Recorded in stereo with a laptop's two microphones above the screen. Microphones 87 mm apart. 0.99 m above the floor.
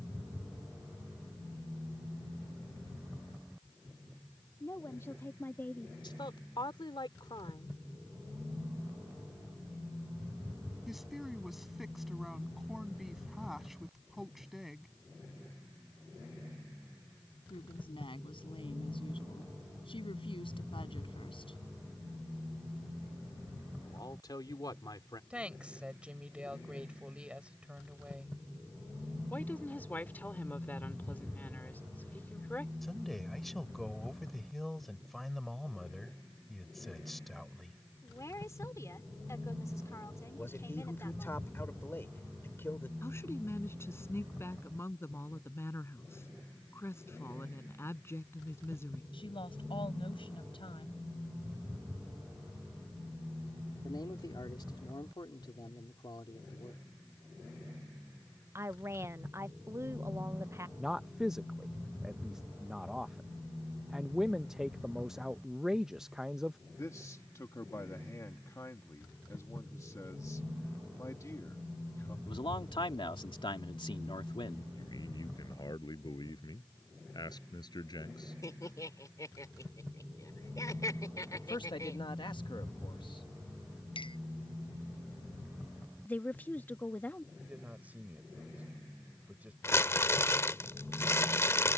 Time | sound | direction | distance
4.6 | a woman speaking | 35° left (ahead or behind) | ?
6.0 | a woman speaking | 65° left (ahead or behind) | ?
10.9 | a woman speaking | 5° right (ahead or behind) | ?
17.5 | a woman speaking | 80° left | ?
23.8 | a man speaking | 50° left (ahead or behind) | ?
25.3 | a woman speaking | 15° right (ahead or behind) | ?
29.3 | a woman speaking | 20° left (ahead or behind) | ?
32.8 | a man speaking | centre (ahead or behind) | ?
38.0 | a woman speaking | 35° left (ahead or behind) | ?
40.4 | a man speaking | 25° left (ahead or behind) | ?
43.0 | a woman speaking | 30° left (ahead or behind) | ?
49.1 | a woman speaking | 85° left | ?
53.8 | a man speaking | 60° left (ahead or behind) | ?
58.5 | a woman speaking | 35° right (ahead or behind) | ?
60.8 | a man speaking | 5° right (ahead or behind) | ?
66.7 | a man speaking | 35° left (ahead or behind) | ?
72.3 | a man speaking | 75° left (ahead or behind) | ?
74.7 | a man speaking | 55° left (ahead or behind) | ?
78.4 | laughter | 40° left (ahead or behind) | ?
81.3 | a man speaking | 65° left (ahead or behind) | ?
84.0 | a clink | 75° left (ahead or behind) | ?
86.0 | a woman speaking | 20° left (ahead or behind) | ?
87.4 | a man speaking | 20° right (ahead or behind) | ?
89.6 | crumpling | 35° left (ahead or behind) | ?